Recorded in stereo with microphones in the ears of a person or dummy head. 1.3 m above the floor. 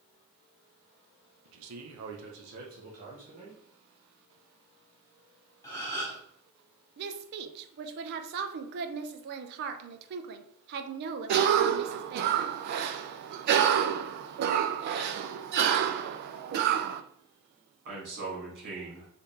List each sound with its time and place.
1.4 s a man speaking: 65° right (ahead or behind), 1.0 m; by 3.6 s 35° right (ahead or behind), 1.6 m
5.6 s a gasp: 15° left (ahead or behind), 1.6 m
7.0 s a woman speaking: 55° right (ahead or behind), 0.8 m
11.3 s a cough: 60° right (ahead or behind), 0.6 m
17.9 s a man speaking: 65° right (ahead or behind), 3 m